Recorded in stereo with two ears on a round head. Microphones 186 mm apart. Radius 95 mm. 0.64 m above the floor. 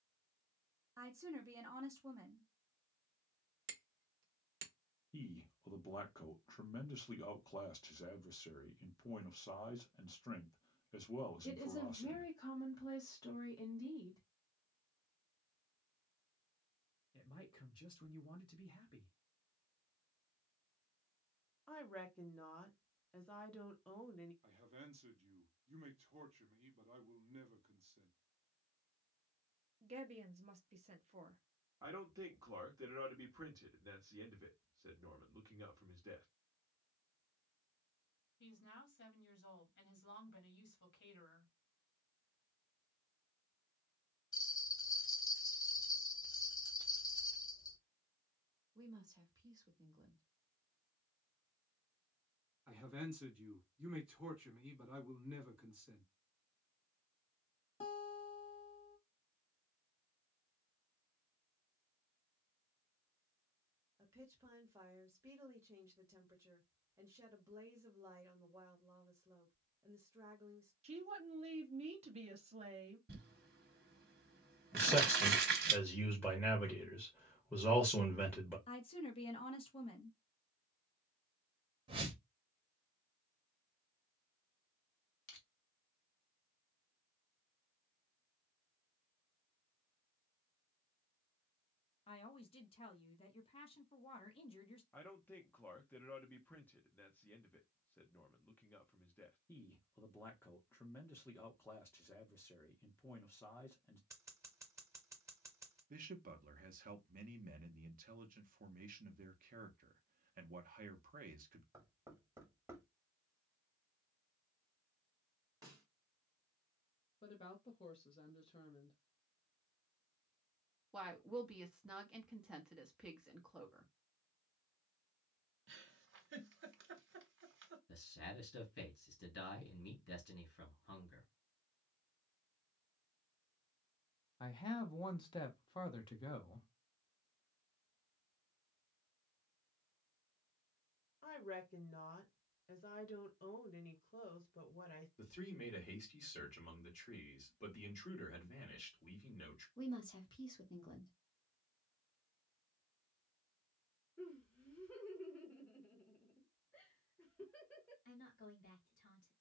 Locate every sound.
1.0 s a woman speaking: 15° right (ahead or behind), 0.8 m
3.7 s hammering: 50° right (ahead or behind), 0.6 m
5.1 s a man speaking: 20° left (ahead or behind), 0.7 m
11.4 s a woman speaking: 20° left (ahead or behind), 0.8 m
17.1 s a man speaking: 25° left (ahead or behind), 0.8 m
21.7 s a woman speaking: 5° left (ahead or behind), 0.8 m
24.4 s a man speaking: 30° right (ahead or behind), 0.8 m
29.8 s a woman speaking: 30° right (ahead or behind), 0.7 m
31.8 s a man speaking: 20° right (ahead or behind), 1.2 m
38.4 s a woman speaking: 55° left (ahead or behind), 1.5 m
44.3 s a bell: 15° left (ahead or behind), 0.8 m
48.8 s a woman speaking: 20° right (ahead or behind), 1.2 m
52.7 s a man speaking: 5° right (ahead or behind), 1.4 m
57.8 s a guitar: 30° left (ahead or behind), 1.4 m
64.0 s a woman speaking: 15° right (ahead or behind), 1.0 m
70.8 s a woman speaking: 30° right (ahead or behind), 0.9 m
73.1 s crumpling: 50° right (ahead or behind), 1.0 m
74.7 s a man speaking: 5° left (ahead or behind), 0.9 m
78.7 s a woman speaking: 25° left (ahead or behind), 0.6 m
81.9 s a whoosh: 25° right (ahead or behind), 0.8 m
85.3 s crushing: 55° left (ahead or behind), 0.9 m
92.1 s a woman speaking: 25° left (ahead or behind), 0.5 m
94.9 s a man speaking: 10° left (ahead or behind), 0.6 m
99.5 s a man speaking: 10° left (ahead or behind), 0.7 m
104.1 s scissors: 15° right (ahead or behind), 1.0 m
105.9 s a man speaking: 40° right (ahead or behind), 0.6 m
111.7 s knocking: 15° right (ahead or behind), 1.2 m
115.6 s a snare drum: 20° right (ahead or behind), 1.4 m
117.2 s a woman speaking: 25° left (ahead or behind), 0.6 m
120.9 s a woman speaking: 5° right (ahead or behind), 0.7 m
125.7 s a giggle: 60° right (ahead or behind), 0.8 m
127.9 s a man speaking: 55° left (ahead or behind), 1.7 m
134.4 s a man speaking: 20° left (ahead or behind), 0.6 m
141.2 s a woman speaking: 45° left (ahead or behind), 1.0 m
145.2 s a man speaking: 35° left (ahead or behind), 1.5 m
149.8 s a woman speaking: 20° left (ahead or behind), 0.9 m
154.2 s laughter: 5° left (ahead or behind), 0.8 m
158.1 s a woman speaking: 40° left (ahead or behind), 1.5 m